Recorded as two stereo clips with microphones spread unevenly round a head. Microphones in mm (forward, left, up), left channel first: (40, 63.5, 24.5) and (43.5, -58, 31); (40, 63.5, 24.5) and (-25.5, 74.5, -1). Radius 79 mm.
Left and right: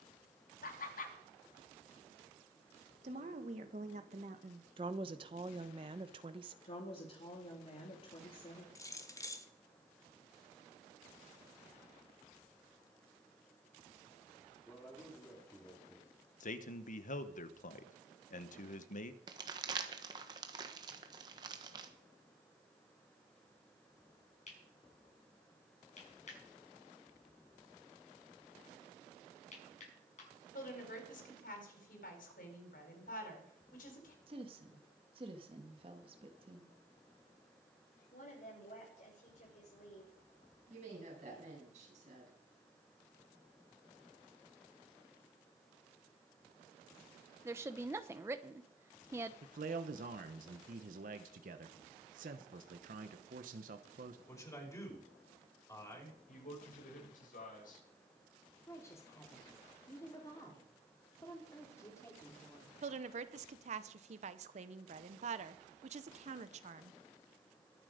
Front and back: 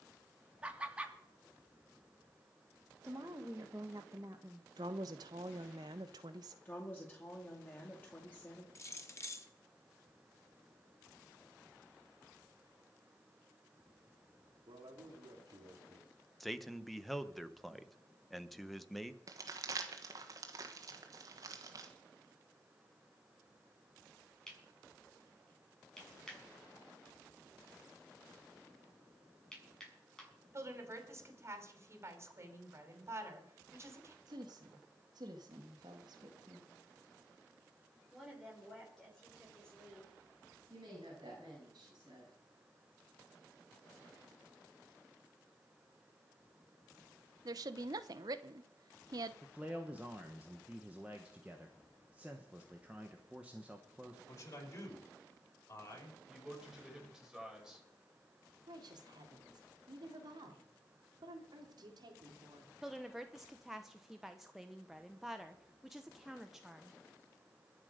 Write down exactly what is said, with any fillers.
Tomorrow we are going up the mountain. John was a tall young man of twenty. John was a tall young man of twenty-seven. Satan beheld their plight, and to his mate, children, avert this catastrophe by exclaiming bread and butter, which is a citizen, citizen, fellow statesman. One of them wept as he took his leave. You may have that many, she said. There should be nothing written. He had he flailed his arms and beat his legs together, senselessly trying to force himself close. What should I do? I, he looked into the hypnotist's eyes. Gracious heavens, you live at all. What on earth do you take me for? Children, avert this catastrophe by exclaiming bread and butter, which is a counter charm.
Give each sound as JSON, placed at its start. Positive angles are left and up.
{"t": 0.6, "sound": "laughter", "azimuth_deg": 100, "distance_m": 3.0}
{"t": 3.0, "sound": "a woman speaking", "azimuth_deg": -130, "distance_m": 1.5}
{"t": 4.8, "sound": "a woman speaking", "azimuth_deg": -145, "distance_m": 0.9}
{"t": 6.7, "sound": "a woman speaking", "azimuth_deg": 50, "distance_m": 2.0}
{"t": 8.8, "sound": "keys jangling", "azimuth_deg": 30, "distance_m": 1.5}
{"t": 14.7, "sound": "a man speaking", "azimuth_deg": 175, "distance_m": 3.0}
{"t": 16.4, "sound": "a man speaking", "azimuth_deg": 85, "distance_m": 1.2}
{"t": 19.3, "sound": "crumpling", "azimuth_deg": -150, "distance_m": 1.2}
{"t": 24.5, "sound": "cutlery clinking", "azimuth_deg": 65, "distance_m": 6.5}
{"t": 30.5, "sound": "a woman speaking", "azimuth_deg": 120, "distance_m": 4.5}
{"t": 34.3, "sound": "a woman speaking", "azimuth_deg": -145, "distance_m": 1.5}
{"t": 38.1, "sound": "a woman speaking", "azimuth_deg": 70, "distance_m": 5.5}
{"t": 40.7, "sound": "a woman speaking", "azimuth_deg": -135, "distance_m": 9.0}
{"t": 47.5, "sound": "a woman speaking", "azimuth_deg": -160, "distance_m": 0.8}
{"t": 49.4, "sound": "a man speaking", "azimuth_deg": -115, "distance_m": 1.0}
{"t": 54.3, "sound": "a man speaking", "azimuth_deg": 25, "distance_m": 5.5}
{"t": 56.3, "sound": "a man speaking", "azimuth_deg": 85, "distance_m": 7.5}
{"t": 58.7, "sound": "a woman speaking", "azimuth_deg": 165, "distance_m": 3.5}
{"t": 62.8, "sound": "a woman speaking", "azimuth_deg": -115, "distance_m": 1.0}